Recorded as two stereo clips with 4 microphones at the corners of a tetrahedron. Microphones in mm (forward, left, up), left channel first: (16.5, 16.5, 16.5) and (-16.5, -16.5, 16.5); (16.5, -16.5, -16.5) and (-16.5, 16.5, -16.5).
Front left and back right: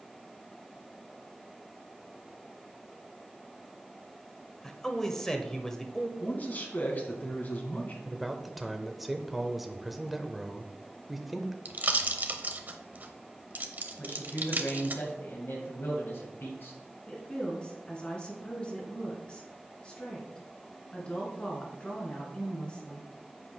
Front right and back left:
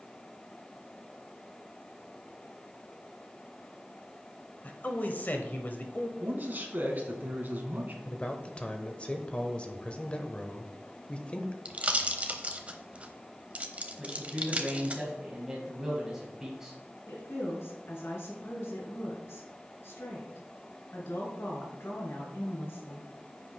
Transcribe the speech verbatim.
I always said he was the One suspects that there is as much. At about the time that Saint Paul was imprisoned at Rome, we think which the dream of rain suddenly amid the wilderness of peaks. It feels, as I suppose it looks, straight, a dull thought drawn out endlessly.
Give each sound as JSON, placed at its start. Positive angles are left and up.
{"t": 4.6, "sound": "a man speaking", "azimuth_deg": -30, "distance_m": 1.2}
{"t": 6.2, "sound": "a man speaking", "azimuth_deg": 95, "distance_m": 2.5}
{"t": 8.1, "sound": "a man speaking", "azimuth_deg": -50, "distance_m": 0.9}
{"t": 11.7, "sound": "a pop", "azimuth_deg": -175, "distance_m": 0.9}
{"t": 14.0, "sound": "a man speaking", "azimuth_deg": 60, "distance_m": 2.0}
{"t": 17.1, "sound": "a woman speaking", "azimuth_deg": -20, "distance_m": 3.0}